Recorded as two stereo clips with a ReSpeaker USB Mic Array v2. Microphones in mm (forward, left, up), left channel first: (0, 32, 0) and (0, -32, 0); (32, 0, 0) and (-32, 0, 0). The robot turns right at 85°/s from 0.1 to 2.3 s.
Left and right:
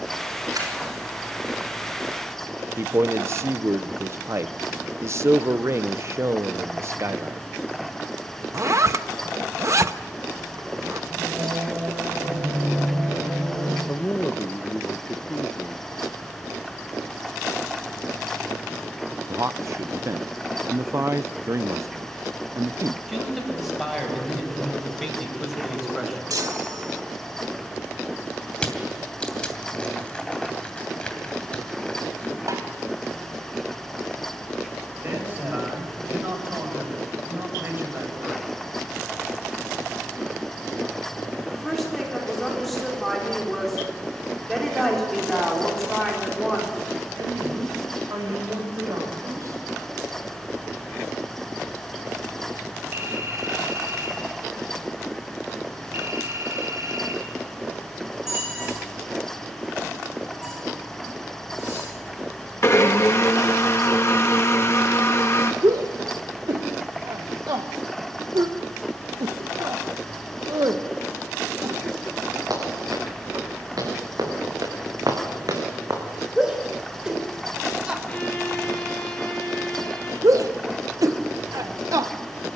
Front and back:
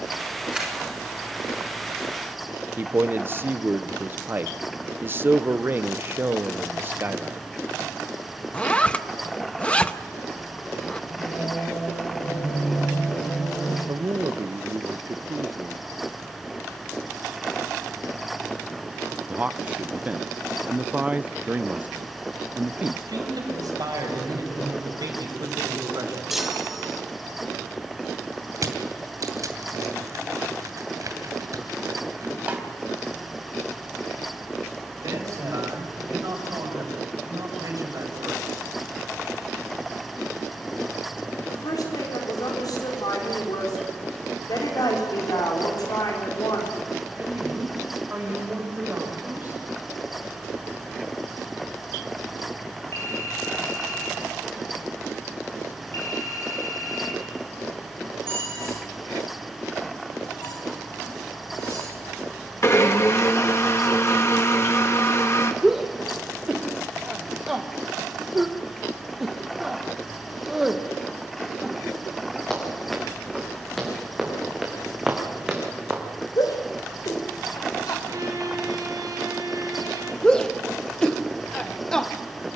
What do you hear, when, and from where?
0.5 s a camera shutter: 105° right, 8 m; by 0.7 s 90° right, 8 m
2.8 s a man speaking: 125° right, 0.8 m
8.5 s a zipper: 65° right, 0.8 m
11.1 s singing: 45° right, 8.5 m
13.9 s a man speaking: 150° left, 0.8 m
19.3 s a man speaking: 115° right, 0.5 m
23.1 s a man speaking: straight behind, 6 m
26.3 s a chime: 95° right, 1.6 m
28.6 s crushing: 160° left, 2.5 m
32.5 s a snare drum: 115° right, 3 m
35.0 s a man speaking: 145° right, 6.5 m
41.5 s a woman speaking: 5° left, 4.5 m
47.2 s a woman speaking: 120° right, 7.5 m
52.9 s a phone ringing: 35° right, 5 m
58.3 s a squeak: 5° right, 10 m
62.6 s a blender: 45° left, 1.4 m
65.6 s a shout: 95° right, 1.3 m
72.5 s running footsteps: 85° right, 7.5 m; by 76.0 s 105° right, 4.5 m
76.3 s a shout: 15° right, 4.5 m
78.1 s a violin: 160° left, 4.5 m
80.2 s a shout: 75° right, 1.3 m